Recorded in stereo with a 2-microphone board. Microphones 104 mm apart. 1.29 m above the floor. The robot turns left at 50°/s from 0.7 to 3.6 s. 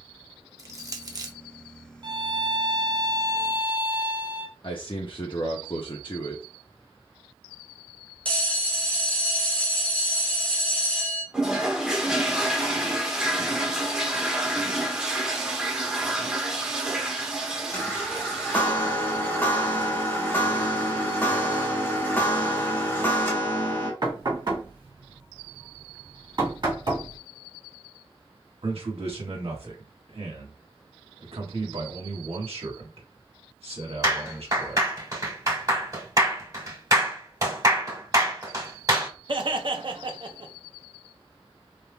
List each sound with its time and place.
0.6 s crushing: 30° right (ahead or behind), 0.6 m; by 1.3 s 40° right (ahead or behind), 0.6 m
2.0 s a violin: 80° right, 0.6 m; by 4.6 s 160° right, 0.6 m
4.6 s a man speaking: 55° left (ahead or behind), 0.6 m
8.2 s a bell: 15° left (ahead or behind), 1.2 m
11.3 s a toilet flushing: 5° right (ahead or behind), 0.9 m
17.7 s a chime: 20° left (ahead or behind), 1.1 m
24.0 s knocking: 45° right (ahead or behind), 1.8 m
28.6 s a man speaking: 65° right (ahead or behind), 1.6 m
34.0 s a clap: 35° right (ahead or behind), 2 m
39.3 s laughter: 50° right (ahead or behind), 0.6 m